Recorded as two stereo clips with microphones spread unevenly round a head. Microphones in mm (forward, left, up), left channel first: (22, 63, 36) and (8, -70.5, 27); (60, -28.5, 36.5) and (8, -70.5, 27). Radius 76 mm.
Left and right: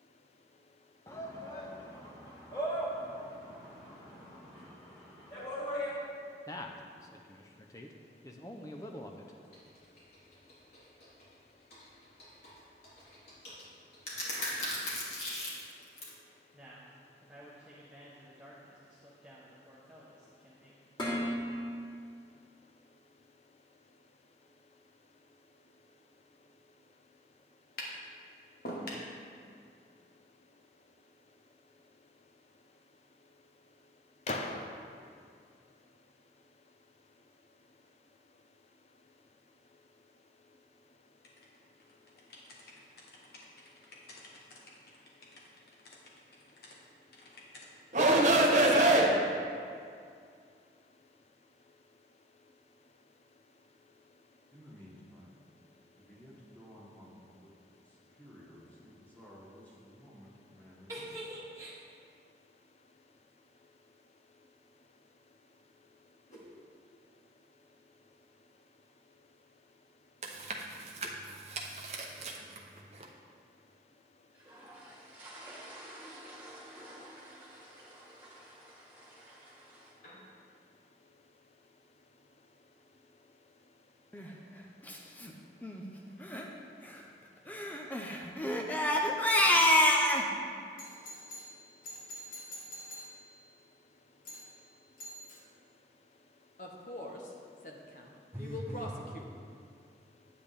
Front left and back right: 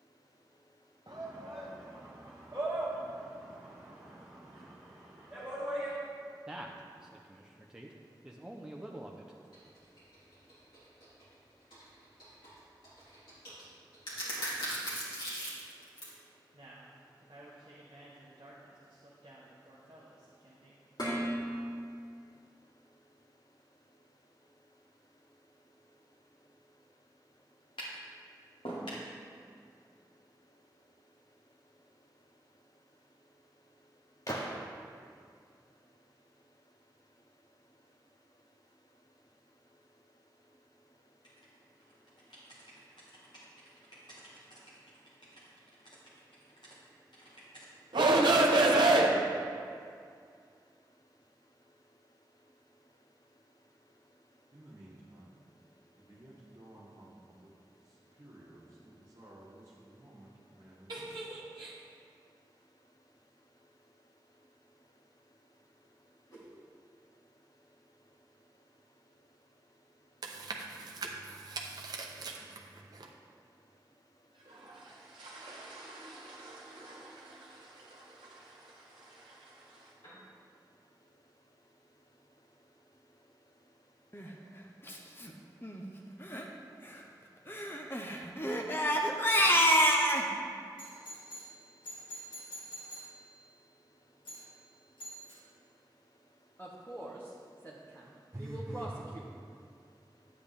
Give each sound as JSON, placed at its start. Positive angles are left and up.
{"t": 1.1, "sound": "a shout", "azimuth_deg": 155, "distance_m": 0.8}
{"t": 6.5, "sound": "a man speaking", "azimuth_deg": 125, "distance_m": 0.6}
{"t": 9.4, "sound": "typing on a keyboard", "azimuth_deg": 75, "distance_m": 4.0}
{"t": 14.1, "sound": "a crack", "azimuth_deg": 45, "distance_m": 2.0}
{"t": 16.5, "sound": "a man speaking", "azimuth_deg": 175, "distance_m": 0.9}
{"t": 21.0, "sound": "dishes clattering", "azimuth_deg": 30, "distance_m": 3.0}
{"t": 27.8, "sound": "tapping", "azimuth_deg": 75, "distance_m": 1.5}
{"t": 34.3, "sound": "a gunshot", "azimuth_deg": 70, "distance_m": 0.6}
{"t": 41.2, "sound": "writing", "azimuth_deg": 85, "distance_m": 1.4}
{"t": 47.9, "sound": "a shout", "azimuth_deg": -140, "distance_m": 1.2}
{"t": 54.5, "sound": "a man speaking", "azimuth_deg": 165, "distance_m": 1.8}
{"t": 60.9, "sound": "a giggle", "azimuth_deg": -165, "distance_m": 1.3}
{"t": 66.3, "sound": "a whoosh", "azimuth_deg": 55, "distance_m": 1.9}
{"t": 70.2, "sound": "chewing", "azimuth_deg": -135, "distance_m": 0.7}
{"t": 74.3, "sound": "a toilet flushing", "azimuth_deg": -175, "distance_m": 1.5}
{"t": 80.0, "sound": "a piano", "azimuth_deg": 70, "distance_m": 3.0}
{"t": 84.1, "sound": "crying", "azimuth_deg": 15, "distance_m": 0.6}
{"t": 90.8, "sound": "a doorbell", "azimuth_deg": 60, "distance_m": 1.8}
{"t": 96.6, "sound": "a woman speaking", "azimuth_deg": 105, "distance_m": 1.0}
{"t": 98.3, "sound": "a phone buzzing", "azimuth_deg": -160, "distance_m": 0.7}